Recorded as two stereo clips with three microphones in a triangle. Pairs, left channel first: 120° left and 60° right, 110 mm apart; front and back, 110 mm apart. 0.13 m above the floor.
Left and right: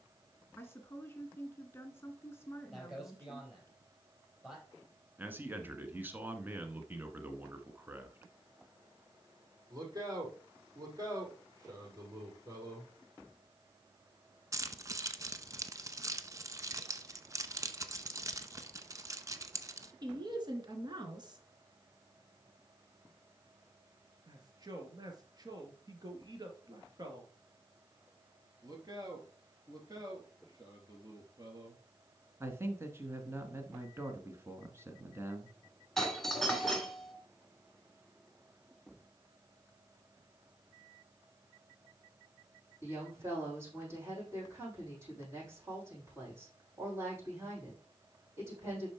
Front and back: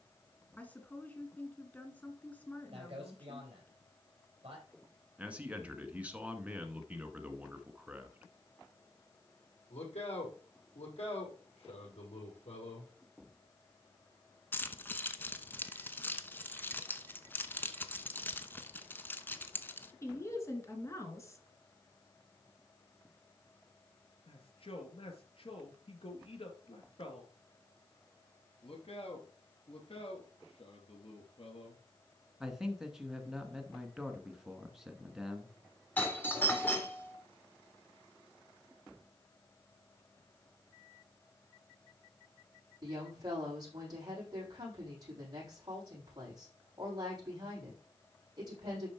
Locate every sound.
0.6 s a woman speaking: 65° left, 1.8 m
2.7 s a man speaking: 150° right, 4.5 m
5.2 s a man speaking: 115° right, 1.2 m
9.7 s a man speaking: 5° right, 6 m
14.5 s keys jangling: 50° right, 0.8 m
20.0 s a woman speaking: 45° right, 2 m
24.3 s a man speaking: 15° right, 2.5 m
28.6 s a man speaking: 10° right, 3 m
32.4 s a man speaking: 100° right, 1.6 m
36.0 s a doorbell: 40° left, 1.6 m
42.8 s a woman speaking: 125° right, 6 m